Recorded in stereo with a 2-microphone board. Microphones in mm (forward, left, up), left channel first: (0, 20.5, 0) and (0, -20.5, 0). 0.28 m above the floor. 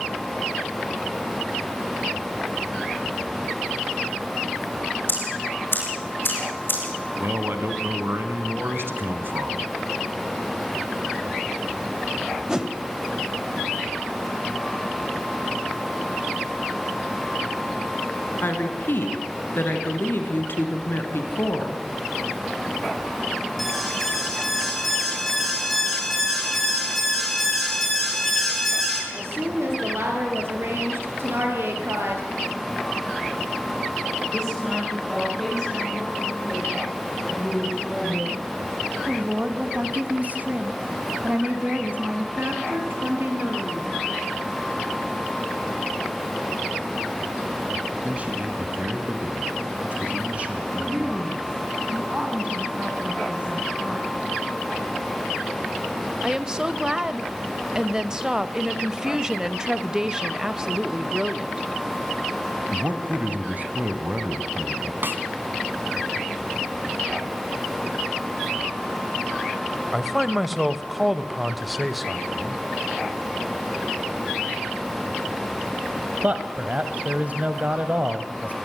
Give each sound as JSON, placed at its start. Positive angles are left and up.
{"t": 5.1, "sound": "ticking", "side_deg": 60, "distance_m": 5.5}
{"t": 7.2, "sound": "a man speaking", "side_deg": -65, "distance_m": 2.5}
{"t": 12.5, "sound": "a whoosh", "side_deg": -20, "distance_m": 1.2}
{"t": 18.4, "sound": "a woman speaking", "side_deg": 60, "distance_m": 3.5}
{"t": 23.6, "sound": "an alarm", "side_deg": 0, "distance_m": 6.0}
{"t": 29.1, "sound": "a woman speaking", "side_deg": -70, "distance_m": 5.5}
{"t": 34.3, "sound": "a woman speaking", "side_deg": -5, "distance_m": 8.5}
{"t": 39.1, "sound": "a woman speaking", "side_deg": -40, "distance_m": 2.0}
{"t": 42.4, "sound": "a woman speaking", "side_deg": -65, "distance_m": 5.5}
{"t": 48.0, "sound": "a man speaking", "side_deg": -30, "distance_m": 3.5}
{"t": 50.8, "sound": "a woman speaking", "side_deg": -35, "distance_m": 3.0}
{"t": 56.2, "sound": "a woman speaking", "side_deg": -20, "distance_m": 0.9}
{"t": 62.7, "sound": "a man speaking", "side_deg": -45, "distance_m": 2.0}
{"t": 65.0, "sound": "a snare drum", "side_deg": -60, "distance_m": 2.5}
{"t": 69.9, "sound": "a man speaking", "side_deg": -5, "distance_m": 1.2}
{"t": 76.2, "sound": "a man speaking", "side_deg": -40, "distance_m": 1.4}